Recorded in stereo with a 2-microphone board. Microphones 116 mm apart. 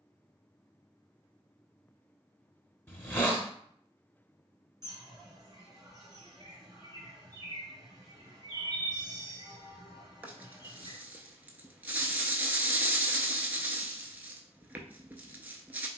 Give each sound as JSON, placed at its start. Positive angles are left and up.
{"t": 2.9, "sound": "a hiss", "side_deg": 20, "distance_m": 0.9}
{"t": 4.8, "sound": "a bird", "side_deg": -35, "distance_m": 1.4}
{"t": 10.2, "sound": "a rattle", "side_deg": -15, "distance_m": 0.5}